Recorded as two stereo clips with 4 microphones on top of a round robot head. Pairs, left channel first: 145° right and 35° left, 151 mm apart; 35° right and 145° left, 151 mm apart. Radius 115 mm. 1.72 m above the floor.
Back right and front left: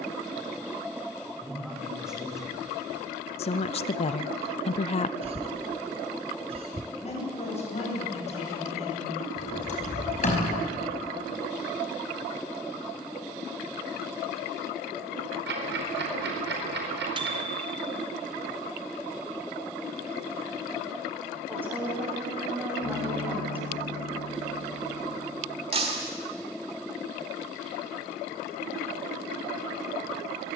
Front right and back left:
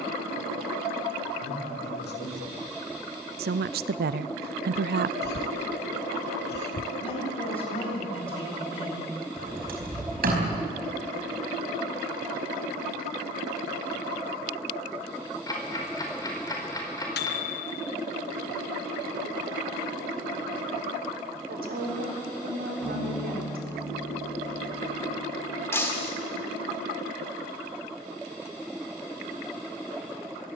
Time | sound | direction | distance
1.4 | a man speaking | 50° right | 5 m
3.4 | a woman speaking | 165° left | 0.5 m
5.2 | a cough | 15° right | 0.7 m
7.0 | a woman speaking | 95° right | 9.5 m
9.4 | a sliding door | 175° left | 5 m
15.5 | ticking | 30° left | 4.5 m
17.2 | a microwave | 20° right | 0.7 m
21.5 | a woman speaking | 115° left | 6.5 m
22.8 | a piano | 130° right | 6 m
25.7 | breaking glass | 25° left | 1.4 m